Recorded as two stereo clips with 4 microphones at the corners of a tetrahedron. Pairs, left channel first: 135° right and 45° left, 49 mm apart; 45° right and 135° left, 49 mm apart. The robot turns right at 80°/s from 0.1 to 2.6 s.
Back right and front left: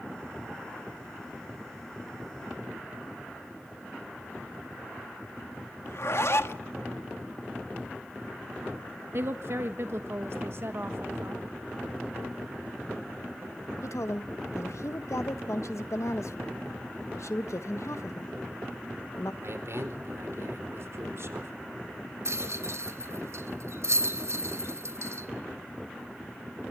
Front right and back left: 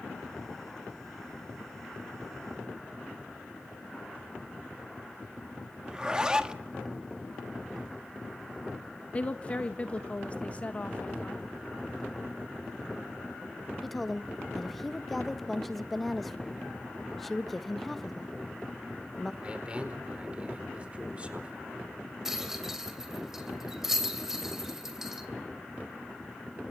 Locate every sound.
5.9 s a zipper: 155° right, 1.5 m
9.1 s a woman speaking: 15° left, 1.2 m
13.8 s a woman speaking: 135° right, 1.3 m
19.4 s a man speaking: 70° left, 4.5 m
22.2 s a rattle: 50° left, 3 m